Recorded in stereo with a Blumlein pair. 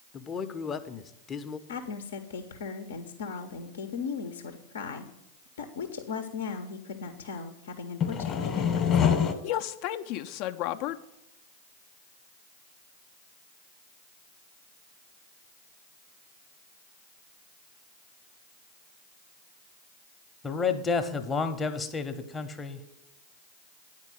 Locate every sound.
0.1 s a man speaking: 20° left, 0.7 m
1.7 s a woman speaking: 60° left, 0.8 m
8.0 s sawing: 25° left, 1.1 m
9.4 s a woman speaking: 45° left, 0.5 m
20.4 s a man speaking: 15° left, 0.9 m